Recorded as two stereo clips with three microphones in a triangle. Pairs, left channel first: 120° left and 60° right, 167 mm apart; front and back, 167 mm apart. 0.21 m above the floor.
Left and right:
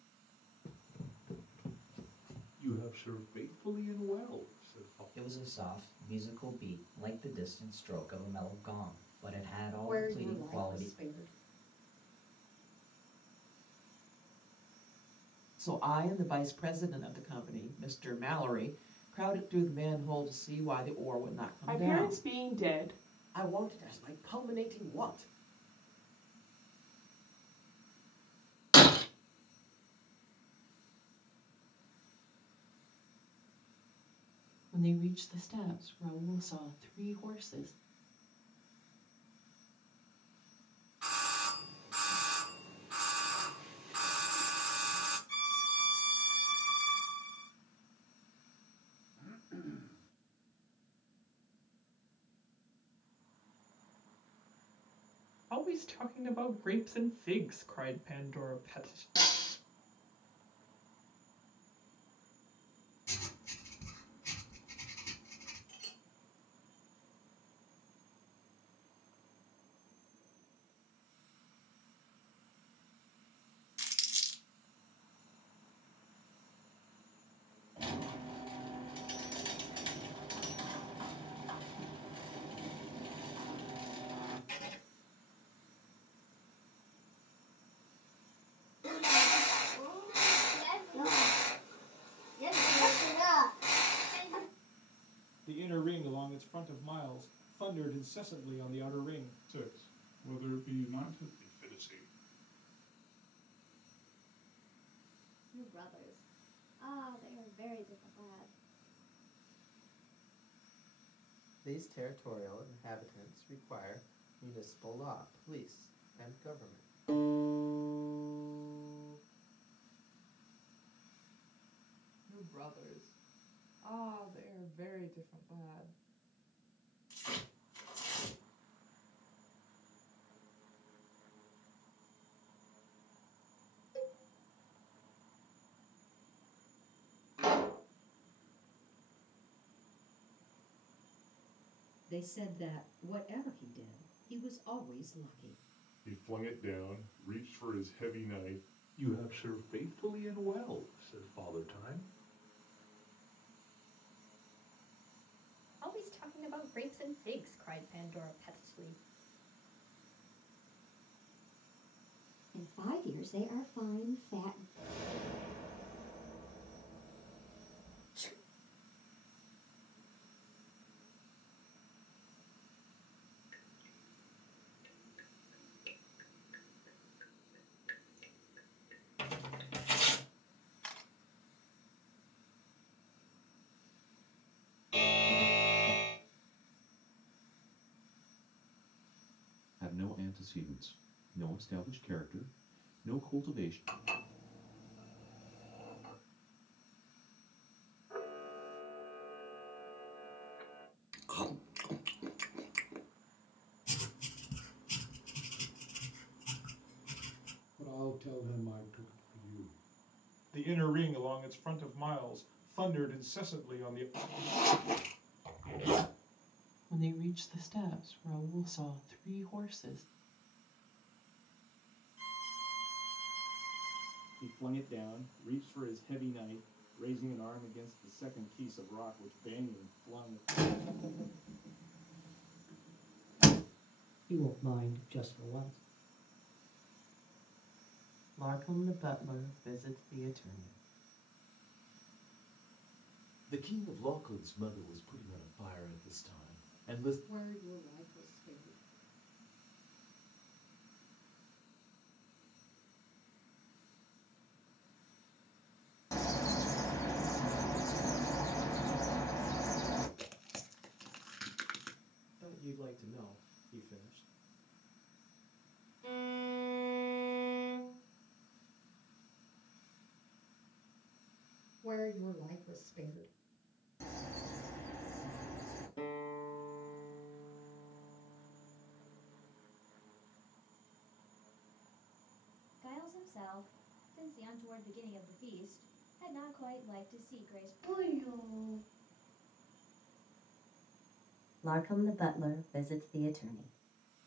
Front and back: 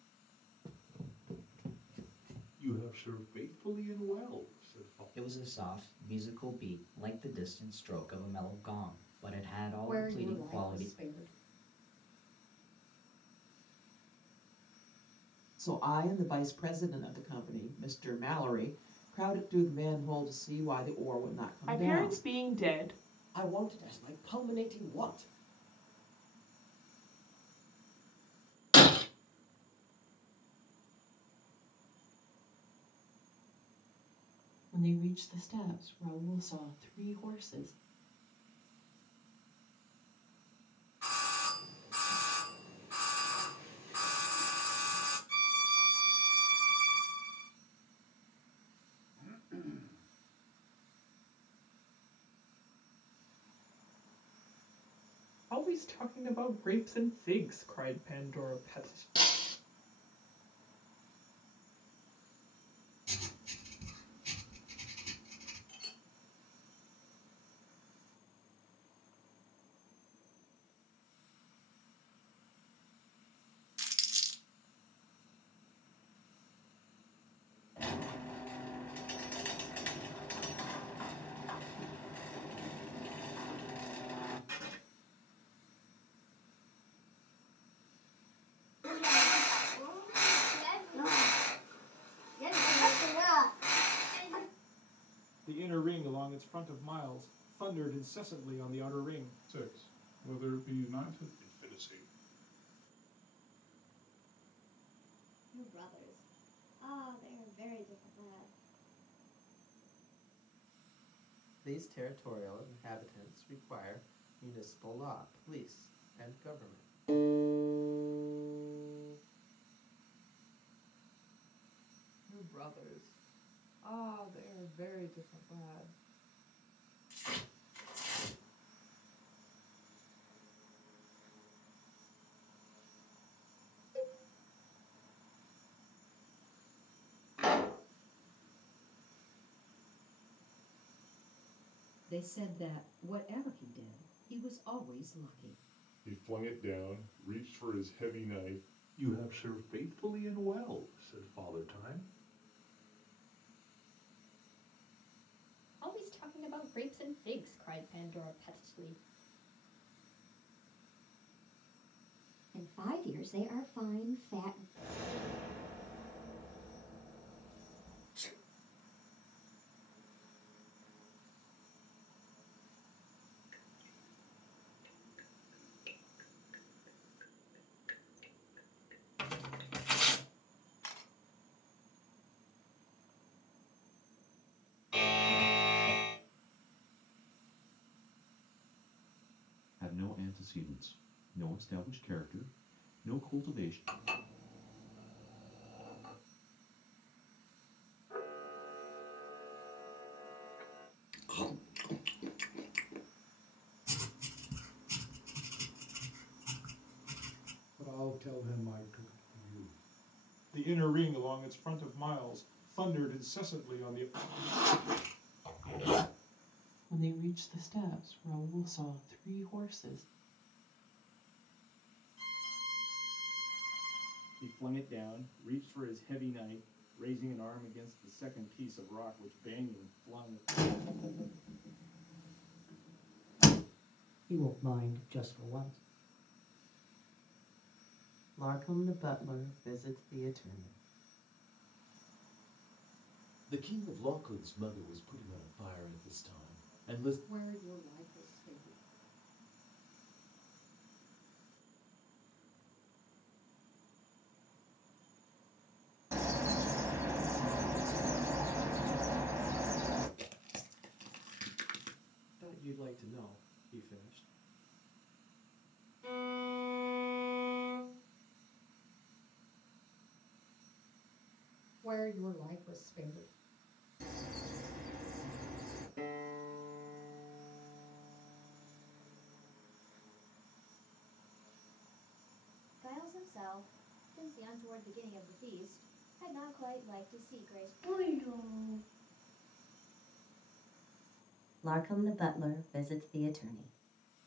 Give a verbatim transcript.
You have served faithfully and well, said It Father. was a soft, musical beat, like the distant stroke of a mellow gong, but it had all the Where your fleeting life was quality. spared. So I and the vice president of the company, Mister Mallory, crowded through the manhole to see why the ore would not come My parents down. being dead. I want it as my culminating what? When they reached the steps, Raoul saw three horses. Always talking about grapes and figs, cried Pandora pettishly. The inner ring along its front of miles thundered incessantly on the outer ring. Six. Whether it be united? Infinity. Your brothers. Ah, they are very different lads. These territorial inhabitants require municipal law, police, and government. Your brothers. Ah, they are very different lads. They said that, whatever he did, he was always lucky. He flung it down, reached for his heavy knife. You have served faithfully and well, said Father Time. Always talking about grapes and figs, cried Pandora pettishly. In five years, they are fine, fat... Have no antecedents, no established character, no cultivation. But I'll tell him I took it for you. The inner ring along its front of miles thundered incessantly on the... When they reached the steps, Raoul saw three horses. He flung it down, reached for his heavy knife, raising an arm against the second piece of rock which Banyan flung. He won't mind, just for once. Larcom the butler visits the attorney. The King of Lachlan's mother was putting out a fire at this time, and listened... Where your life was spared. Thought you'd like to know, he finished. Where your life was spared. Giles himself, Vincian toward the beginning of the feast, had not quite liked to see Grace. Larcom the butler visits the attorney.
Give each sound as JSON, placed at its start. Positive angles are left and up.
{"t": 0.7, "sound": "running footsteps", "azimuth_deg": 115, "distance_m": 0.8}
{"t": 2.6, "sound": "a man speaking", "azimuth_deg": 60, "distance_m": 1.7}
{"t": 5.2, "sound": "a man speaking", "azimuth_deg": -90, "distance_m": 1.0}
{"t": 9.8, "sound": "a woman speaking", "azimuth_deg": -120, "distance_m": 1.4}
{"t": 15.6, "sound": "a woman speaking", "azimuth_deg": 10, "distance_m": 1.1}
{"t": 21.7, "sound": "a woman speaking", "azimuth_deg": -105, "distance_m": 1.2}
{"t": 23.3, "sound": "a man speaking", "azimuth_deg": 10, "distance_m": 1.1}
{"t": 28.7, "sound": "breaking glass", "azimuth_deg": 55, "distance_m": 0.8}
{"t": 34.7, "sound": "a woman speaking", "azimuth_deg": 45, "distance_m": 1.5}
{"t": 41.0, "sound": "a doorbell", "azimuth_deg": -135, "distance_m": 1.4}
{"t": 45.3, "sound": "a violin", "azimuth_deg": 65, "distance_m": 1.7}
{"t": 49.2, "sound": "throat clearing", "azimuth_deg": 180, "distance_m": 1.1}
{"t": 55.5, "sound": "a woman speaking", "azimuth_deg": 10, "distance_m": 1.0}
{"t": 59.1, "sound": "breaking glass", "azimuth_deg": 55, "distance_m": 1.4}
{"t": 63.1, "sound": "writing", "azimuth_deg": 180, "distance_m": 0.9}
{"t": 65.7, "sound": "a clink", "azimuth_deg": 135, "distance_m": 1.5}
{"t": 73.8, "sound": "crumpling", "azimuth_deg": -120, "distance_m": 1.0}
{"t": 77.8, "sound": "a squeak", "azimuth_deg": -70, "distance_m": 0.7}
{"t": 84.5, "sound": "writing", "azimuth_deg": 110, "distance_m": 0.7}
{"t": 88.8, "sound": "a bird", "azimuth_deg": 75, "distance_m": 0.8}
{"t": 95.5, "sound": "a man speaking", "azimuth_deg": 110, "distance_m": 1.7}
{"t": 99.5, "sound": "a man speaking", "azimuth_deg": 125, "distance_m": 1.8}
{"t": 101.4, "sound": "a man speaking", "azimuth_deg": -175, "distance_m": 1.4}
{"t": 105.5, "sound": "a woman speaking", "azimuth_deg": -5, "distance_m": 1.7}
{"t": 111.6, "sound": "a man speaking", "azimuth_deg": 85, "distance_m": 1.3}
{"t": 117.1, "sound": "a guitar", "azimuth_deg": 155, "distance_m": 1.7}
{"t": 122.3, "sound": "a woman speaking", "azimuth_deg": -20, "distance_m": 1.0}
{"t": 127.1, "sound": "tearing paper", "azimuth_deg": 70, "distance_m": 2.0}
{"t": 133.9, "sound": "a cowbell", "azimuth_deg": 140, "distance_m": 0.6}
{"t": 137.4, "sound": "a pop", "azimuth_deg": -100, "distance_m": 0.8}
{"t": 142.1, "sound": "a woman speaking", "azimuth_deg": 135, "distance_m": 1.9}
{"t": 146.1, "sound": "a man speaking", "azimuth_deg": 175, "distance_m": 1.6}
{"t": 149.0, "sound": "a man speaking", "azimuth_deg": 160, "distance_m": 1.4}
{"t": 155.8, "sound": "a woman speaking", "azimuth_deg": -5, "distance_m": 1.0}
{"t": 162.5, "sound": "a woman speaking", "azimuth_deg": 105, "distance_m": 1.3}
{"t": 164.8, "sound": "a whoosh", "azimuth_deg": 100, "distance_m": 1.7}
{"t": 168.2, "sound": "a sneeze", "azimuth_deg": 80, "distance_m": 1.2}
{"t": 173.5, "sound": "dripping", "azimuth_deg": 60, "distance_m": 1.1}
{"t": 179.2, "sound": "tearing paper", "azimuth_deg": 85, "distance_m": 0.9}
{"t": 180.8, "sound": "a camera shutter", "azimuth_deg": 50, "distance_m": 0.8}
{"t": 184.9, "sound": "a buzzer", "azimuth_deg": 95, "distance_m": 2.5}
{"t": 189.8, "sound": "a man speaking", "azimuth_deg": -45, "distance_m": 1.3}
{"t": 193.9, "sound": "dishes clattering", "azimuth_deg": 140, "distance_m": 1.8}
{"t": 198.1, "sound": "a camera shutter", "azimuth_deg": 55, "distance_m": 1.6}
{"t": 201.1, "sound": "chewing", "azimuth_deg": 10, "distance_m": 0.6}
{"t": 203.9, "sound": "writing", "azimuth_deg": 115, "distance_m": 0.6}
{"t": 207.8, "sound": "a man speaking", "azimuth_deg": 95, "distance_m": 2.0}
{"t": 210.5, "sound": "a man speaking", "azimuth_deg": 5, "distance_m": 1.0}
{"t": 214.1, "sound": "a zipper", "azimuth_deg": 115, "distance_m": 1.1}
{"t": 215.4, "sound": "a zipper", "azimuth_deg": -40, "distance_m": 0.8}
{"t": 216.9, "sound": "a woman speaking", "azimuth_deg": 35, "distance_m": 1.1}
{"t": 222.2, "sound": "a violin", "azimuth_deg": -15, "distance_m": 1.2}
{"t": 224.4, "sound": "a man speaking", "azimuth_deg": 120, "distance_m": 1.8}
{"t": 230.5, "sound": "a door slam", "azimuth_deg": -15, "distance_m": 0.7}
{"t": 234.3, "sound": "a man speaking", "azimuth_deg": 110, "distance_m": 2.0}
{"t": 238.4, "sound": "a woman speaking", "azimuth_deg": 0, "distance_m": 1.0}
{"t": 243.5, "sound": "a man speaking", "azimuth_deg": 180, "distance_m": 1.6}
{"t": 247.3, "sound": "a woman speaking", "azimuth_deg": 140, "distance_m": 2.0}
{"t": 256.1, "sound": "a bird", "azimuth_deg": 140, "distance_m": 0.5}
{"t": 260.2, "sound": "tearing paper", "azimuth_deg": -150, "distance_m": 0.6}
{"t": 262.4, "sound": "a man speaking", "azimuth_deg": -85, "distance_m": 1.7}
{"t": 266.0, "sound": "a violin", "azimuth_deg": 105, "distance_m": 2.0}
{"t": 271.8, "sound": "a woman speaking", "azimuth_deg": 120, "distance_m": 1.9}
{"t": 274.0, "sound": "a bird", "azimuth_deg": -170, "distance_m": 1.0}
{"t": 276.0, "sound": "a guitar", "azimuth_deg": 175, "distance_m": 0.9}
{"t": 282.8, "sound": "a woman speaking", "azimuth_deg": 125, "distance_m": 1.2}
{"t": 287.8, "sound": "a child speaking", "azimuth_deg": -105, "distance_m": 0.8}
{"t": 291.6, "sound": "a woman speaking", "azimuth_deg": 95, "distance_m": 1.0}